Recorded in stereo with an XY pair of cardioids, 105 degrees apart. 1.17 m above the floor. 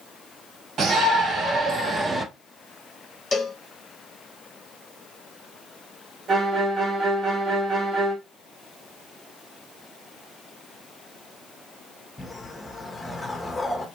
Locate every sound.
0.8 s a shout: 65° right, 2 m; by 2.2 s 25° right, 0.8 m
3.3 s a cowbell: 40° left, 1.1 m
6.3 s a violin: 55° right, 1.7 m
12.2 s a whoosh: 20° left, 1.0 m